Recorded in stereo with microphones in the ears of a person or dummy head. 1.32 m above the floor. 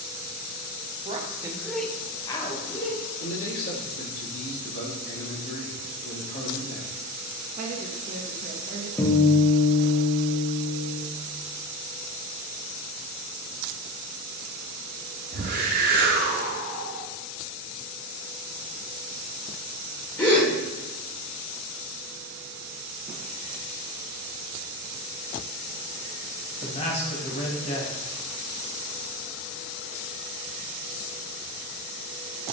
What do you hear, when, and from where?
1.1 s a woman speaking: 35° right (ahead or behind), 0.5 m; by 3.0 s 40° left (ahead or behind), 1.0 m
3.2 s a man speaking: 55° left (ahead or behind), 1.9 m
7.6 s a woman speaking: 35° right (ahead or behind), 0.5 m
9.0 s a guitar: 15° left (ahead or behind), 0.6 m
15.3 s a whoosh: 40° right (ahead or behind), 0.6 m
20.2 s a gasp: 10° left (ahead or behind), 0.7 m
26.6 s a man speaking: 30° left (ahead or behind), 0.8 m